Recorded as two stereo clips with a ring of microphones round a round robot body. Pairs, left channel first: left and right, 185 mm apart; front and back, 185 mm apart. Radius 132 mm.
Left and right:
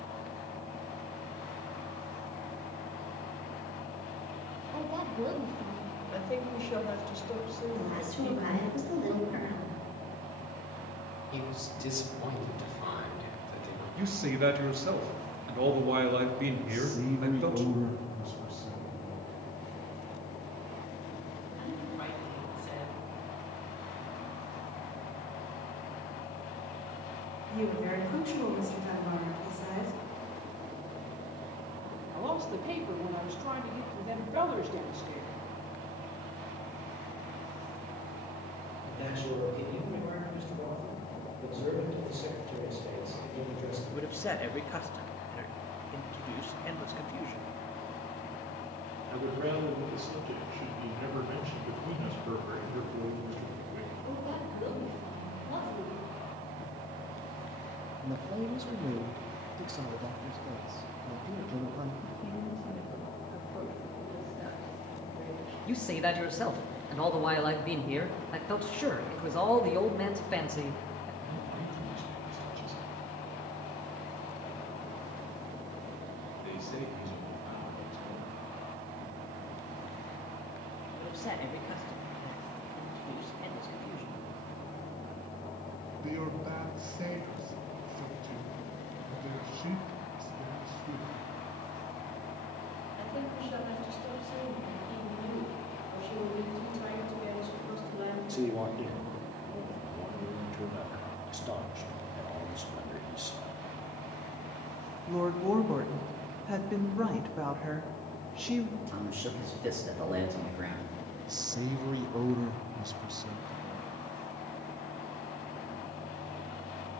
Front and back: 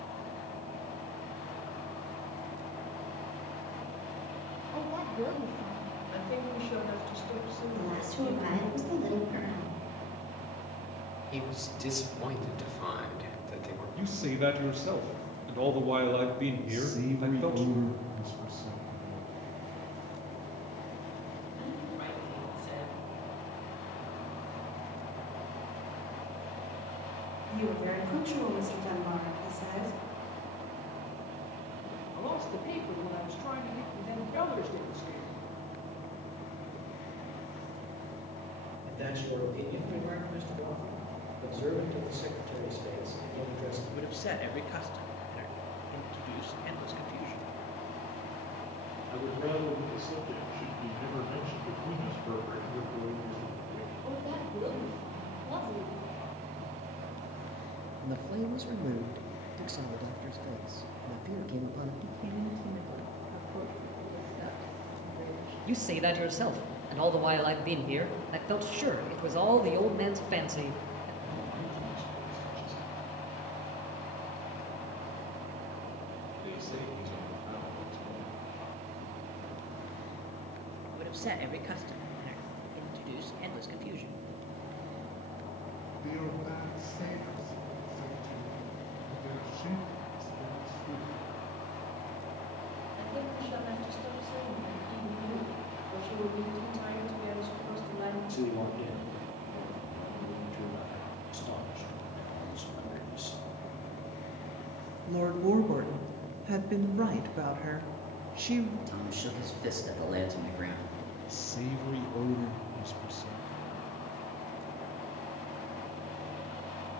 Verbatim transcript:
Oh, that will be fun. I think we shall have to stop soon. The last tour guide was the little girl. He was disappointed to find that they were... You say that yourself. And all the while I've been here, I felt... Over this for second. Rightly said. You were very punctual, Mister Dunbar, he said. I lost the paper when I was trying to get the Denver Brothers downstairs. And that's your opinion, remarked Mister Walker, observing that the Secretary of State's address would upset every custom and introduce endless confusion. I would rather that the subject should be never mentioned between us for a wonderful year. Oh, that will be fun. Lovely. When the flame was removed, Dick saw the doctor's face, and fear came upon him. Beginning timidly, approached the steps. You say that yourself, and all the while I've been here, I felt sure it was all the old man's fancy. No mindful stairs such as that. They say he's overpowered his home. Would upset every custom and introduce endless confusion. They are bad sailors, said Jim, and their ship is very swift. I think we shall have to stop soon, and even you, or she will be too tired to get us across the land. Till he walked in, going from one room to another, astonished at all the splendor he saw. Lord Warburton had been right about her. She... Tom shook his fist at the lads on the ground. The savory odor was perceptible.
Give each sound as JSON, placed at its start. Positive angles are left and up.
{"t": 4.7, "sound": "a woman speaking", "azimuth_deg": -115, "distance_m": 0.9}
{"t": 6.1, "sound": "a woman speaking", "azimuth_deg": 20, "distance_m": 2.5}
{"t": 7.7, "sound": "a woman speaking", "azimuth_deg": 130, "distance_m": 3.5}
{"t": 11.3, "sound": "a man speaking", "azimuth_deg": 90, "distance_m": 2.5}
{"t": 14.0, "sound": "a man speaking", "azimuth_deg": -125, "distance_m": 0.9}
{"t": 16.6, "sound": "a man speaking", "azimuth_deg": -165, "distance_m": 0.7}
{"t": 21.6, "sound": "a woman speaking", "azimuth_deg": 45, "distance_m": 5.0}
{"t": 27.5, "sound": "a woman speaking", "azimuth_deg": 130, "distance_m": 2.5}
{"t": 32.1, "sound": "a woman speaking", "azimuth_deg": -35, "distance_m": 1.2}
{"t": 38.9, "sound": "a man speaking", "azimuth_deg": 160, "distance_m": 5.0}
{"t": 43.9, "sound": "a man speaking", "azimuth_deg": 15, "distance_m": 1.1}
{"t": 49.1, "sound": "a man speaking", "azimuth_deg": -110, "distance_m": 1.4}
{"t": 54.0, "sound": "a woman speaking", "azimuth_deg": 120, "distance_m": 2.5}
{"t": 58.0, "sound": "a man speaking", "azimuth_deg": -160, "distance_m": 0.6}
{"t": 62.0, "sound": "a woman speaking", "azimuth_deg": 175, "distance_m": 0.7}
{"t": 65.7, "sound": "a man speaking", "azimuth_deg": 170, "distance_m": 0.8}
{"t": 71.2, "sound": "a man speaking", "azimuth_deg": -130, "distance_m": 3.5}
{"t": 76.4, "sound": "a man speaking", "azimuth_deg": 120, "distance_m": 2.5}
{"t": 80.9, "sound": "a man speaking", "azimuth_deg": 160, "distance_m": 0.7}
{"t": 86.0, "sound": "a man speaking", "azimuth_deg": -50, "distance_m": 1.2}
{"t": 93.0, "sound": "a woman speaking", "azimuth_deg": 115, "distance_m": 4.5}
{"t": 98.3, "sound": "a man speaking", "azimuth_deg": 5, "distance_m": 1.4}
{"t": 105.1, "sound": "a woman speaking", "azimuth_deg": -175, "distance_m": 0.7}
{"t": 108.9, "sound": "a man speaking", "azimuth_deg": -165, "distance_m": 1.1}
{"t": 111.3, "sound": "a man speaking", "azimuth_deg": -35, "distance_m": 0.6}